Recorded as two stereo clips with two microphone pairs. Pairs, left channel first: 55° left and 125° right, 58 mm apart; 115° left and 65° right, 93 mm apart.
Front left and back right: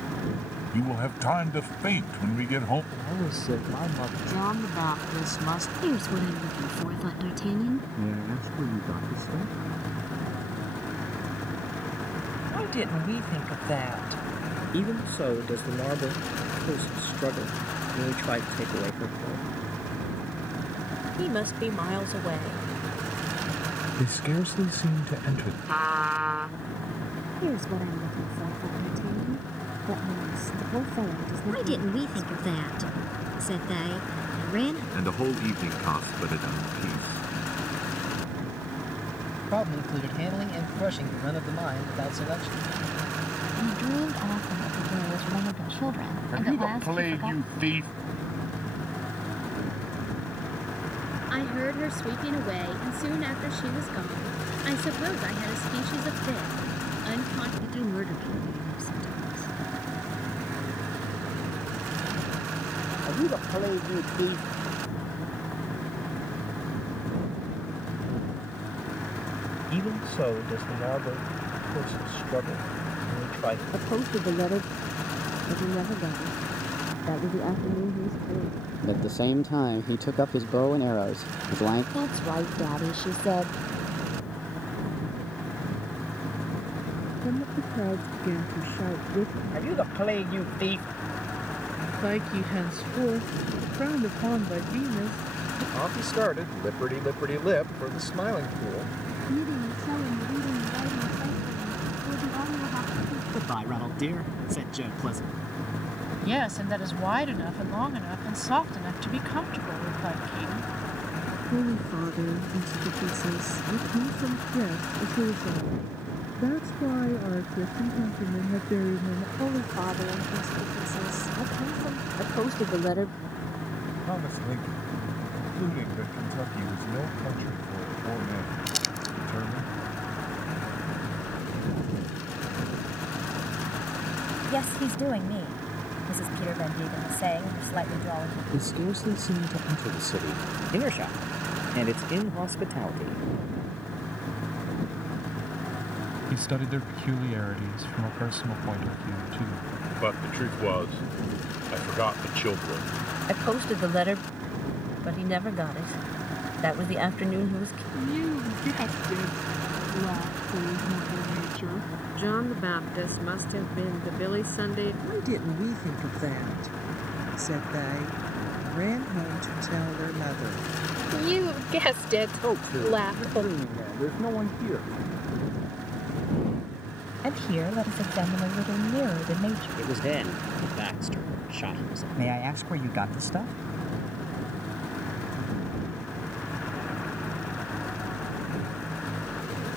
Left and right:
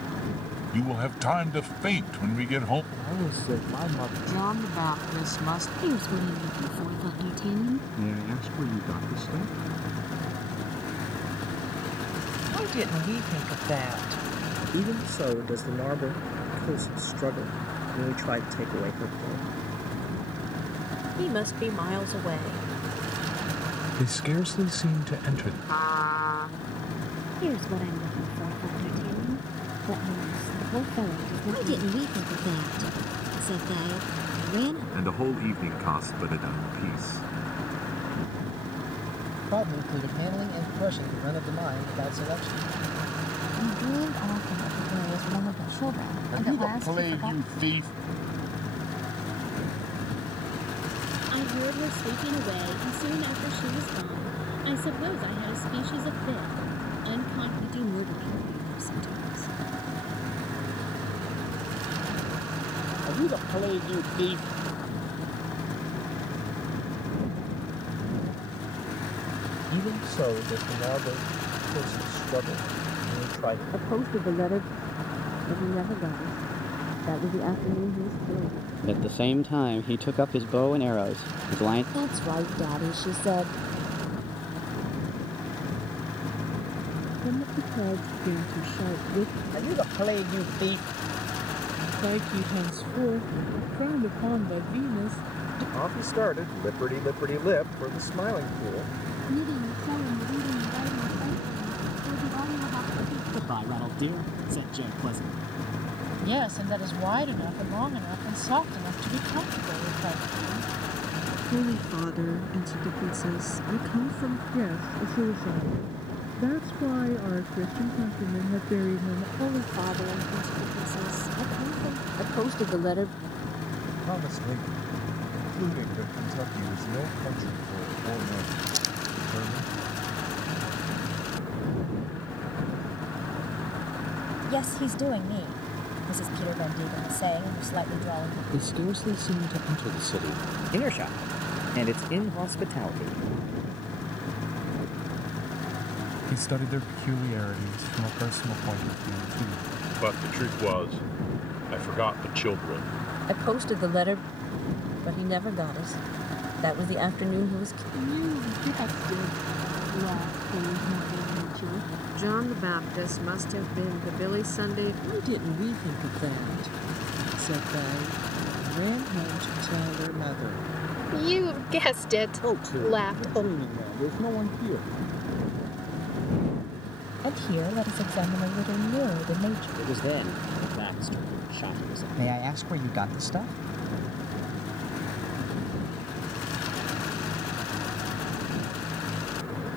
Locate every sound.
0.7 s a man speaking: 20° left
2.9 s a man speaking: 45° left
4.3 s a woman speaking: 65° left
5.8 s a woman speaking: 40° right
8.0 s a man speaking: 160° right
12.5 s a woman speaking: 5° left
14.7 s a man speaking: 5° right
21.2 s a woman speaking: 115° right
24.0 s a man speaking: 35° left
25.7 s a trumpet: 165° left
27.4 s a woman speaking: 165° right
31.5 s a woman speaking: 25° right
35.0 s a man speaking: 5° right
39.5 s a man speaking: 45° right
43.6 s a woman speaking: 170° left
46.3 s a man speaking: 70° right
51.3 s a woman speaking: 45° right
57.6 s a woman speaking: 125° left
63.1 s a man speaking: 95° left
69.7 s a man speaking: 110° left
73.7 s a woman speaking: 50° left
78.8 s a man speaking: 40° left
81.9 s a woman speaking: 20° right
87.2 s a woman speaking: 105° left
89.5 s a man speaking: 100° left
92.0 s a woman speaking: 55° right
95.7 s a man speaking: 130° left
99.3 s a woman speaking: 105° right
103.3 s a man speaking: 45° right
106.2 s a woman speaking: 45° right
111.5 s a woman speaking: 155° right
114.5 s a woman speaking: 15° left
119.4 s a woman speaking: 85° right
122.2 s a woman speaking: 65° left
124.1 s a man speaking: 85° left
128.7 s crumpling: 30° right
134.5 s a woman speaking: 105° left
138.5 s a man speaking: 110° right
140.7 s a man speaking: 175° right
146.3 s a man speaking: 170° left
150.0 s a man speaking: 55° left
153.3 s a woman speaking: 75° right
157.9 s a woman speaking: 20° right
162.2 s a woman speaking: straight ahead
165.0 s a woman speaking: 100° right
171.1 s a woman speaking: 160° right
172.4 s a man speaking: 110° left
177.2 s a woman speaking: 120° left
179.8 s a man speaking: 155° left
182.2 s a man speaking: 100° right